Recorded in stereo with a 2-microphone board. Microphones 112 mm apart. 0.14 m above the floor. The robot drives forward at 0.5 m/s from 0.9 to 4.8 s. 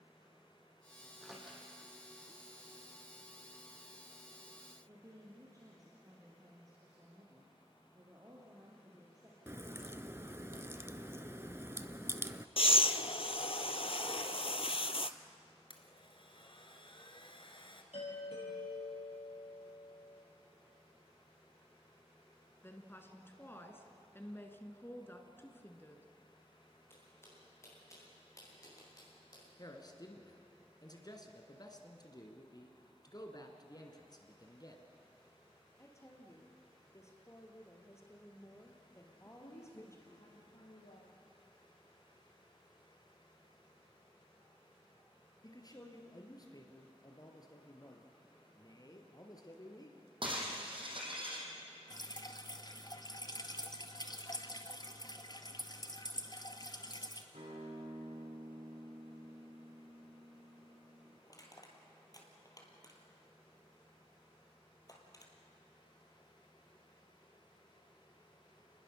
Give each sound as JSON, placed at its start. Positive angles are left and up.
{"t": 1.0, "sound": "a microwave", "side_deg": -5, "distance_m": 5.0}
{"t": 4.9, "sound": "a woman speaking", "side_deg": -30, "distance_m": 3.5}
{"t": 9.5, "sound": "a crack", "side_deg": -25, "distance_m": 0.6}
{"t": 12.6, "sound": "breathing", "side_deg": 60, "distance_m": 0.7}
{"t": 15.7, "sound": "a blender", "side_deg": 50, "distance_m": 2.0}
{"t": 17.9, "sound": "a doorbell", "side_deg": 70, "distance_m": 7.5}
{"t": 22.6, "sound": "a woman speaking", "side_deg": 20, "distance_m": 2.0}
{"t": 26.9, "sound": "footsteps", "side_deg": 20, "distance_m": 9.5}
{"t": 29.6, "sound": "a man speaking", "side_deg": 35, "distance_m": 2.0}
{"t": 35.8, "sound": "a woman speaking", "side_deg": 25, "distance_m": 3.5}
{"t": 39.2, "sound": "a woman speaking", "side_deg": 70, "distance_m": 3.5}
{"t": 45.4, "sound": "a man speaking", "side_deg": 35, "distance_m": 3.0}
{"t": 50.2, "sound": "breaking glass", "side_deg": -50, "distance_m": 3.5}
{"t": 51.9, "sound": "dripping", "side_deg": 40, "distance_m": 1.3}
{"t": 57.3, "sound": "a guitar", "side_deg": -80, "distance_m": 10.0}
{"t": 61.3, "sound": "crushing", "side_deg": 35, "distance_m": 3.0}